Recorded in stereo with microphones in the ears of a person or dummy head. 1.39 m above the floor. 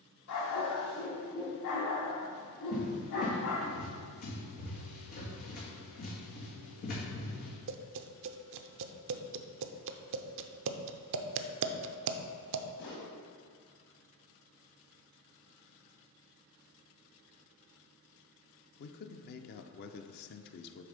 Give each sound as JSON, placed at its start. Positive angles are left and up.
{"t": 0.3, "sound": "a dog barking", "side_deg": 55, "distance_m": 1.5}
{"t": 2.7, "sound": "a cupboard door", "side_deg": 55, "distance_m": 1.6}
{"t": 7.7, "sound": "tapping", "side_deg": -65, "distance_m": 0.5}
{"t": 12.8, "sound": "a whoosh", "side_deg": 60, "distance_m": 1.6}
{"t": 18.8, "sound": "a man speaking", "side_deg": 50, "distance_m": 0.5}